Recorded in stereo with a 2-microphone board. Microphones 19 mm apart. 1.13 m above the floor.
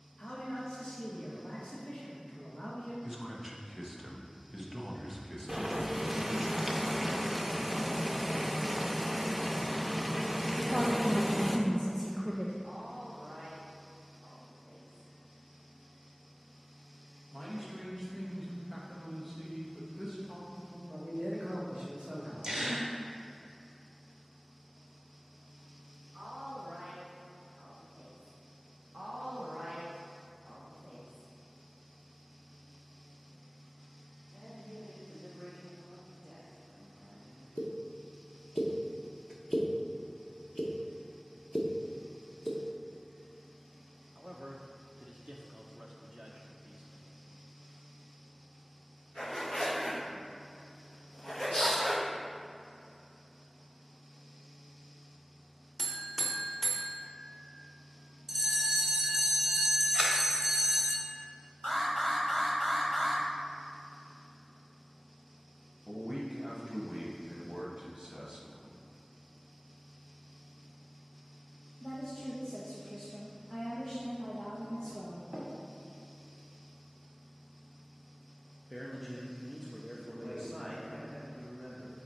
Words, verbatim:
How did Aunt Cecilia relax sufficiently to allow him? His Gretchen kissed him. His daughters kissed him. Since he quivered. All right. Mighty strange things happen on the sea, but this time, well, we did accomplish it somehow. All right. All right. And here is the liberation of death. However, it is difficult for us to judge the piece. Week after week, they worked incessantly. That is true, said Sir Tristram. I understand my doubting as well. Baron Legitimates were therefore laid aside.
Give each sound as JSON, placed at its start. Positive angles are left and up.
{"t": 0.2, "sound": "a man speaking", "side_deg": 70, "distance_m": 1.4}
{"t": 3.0, "sound": "a man speaking", "side_deg": 0, "distance_m": 0.8}
{"t": 5.5, "sound": "boiling", "side_deg": -20, "distance_m": 0.5}
{"t": 10.6, "sound": "a woman speaking", "side_deg": 20, "distance_m": 0.5}
{"t": 12.6, "sound": "a woman speaking", "side_deg": -60, "distance_m": 1.8}
{"t": 17.3, "sound": "a man speaking", "side_deg": -5, "distance_m": 1.4}
{"t": 20.9, "sound": "a man speaking", "side_deg": -60, "distance_m": 1.4}
{"t": 22.4, "sound": "a gasp", "side_deg": -40, "distance_m": 0.8}
{"t": 26.1, "sound": "a woman speaking", "side_deg": -55, "distance_m": 2.0}
{"t": 28.9, "sound": "a woman speaking", "side_deg": -30, "distance_m": 0.9}
{"t": 34.3, "sound": "a man speaking", "side_deg": 60, "distance_m": 2.0}
{"t": 37.6, "sound": "a pop", "side_deg": 45, "distance_m": 0.8}
{"t": 44.1, "sound": "a man speaking", "side_deg": -60, "distance_m": 0.5}
{"t": 49.1, "sound": "a zipper", "side_deg": 70, "distance_m": 1.7}
{"t": 51.5, "sound": "a hiss", "side_deg": 40, "distance_m": 1.3}
{"t": 55.8, "sound": "a buzzer", "side_deg": 10, "distance_m": 0.8}
{"t": 58.3, "sound": "a bell", "side_deg": -10, "distance_m": 0.6}
{"t": 60.0, "sound": "a camera shutter", "side_deg": -60, "distance_m": 0.8}
{"t": 61.6, "sound": "an alarm", "side_deg": 25, "distance_m": 1.2}
{"t": 65.9, "sound": "a man speaking", "side_deg": -50, "distance_m": 1.0}
{"t": 71.8, "sound": "a woman speaking", "side_deg": 40, "distance_m": 0.9}
{"t": 75.3, "sound": "tapping", "side_deg": -65, "distance_m": 1.7}
{"t": 78.7, "sound": "a man speaking", "side_deg": 15, "distance_m": 0.6}
{"t": 80.0, "sound": "a man speaking", "side_deg": 55, "distance_m": 1.6}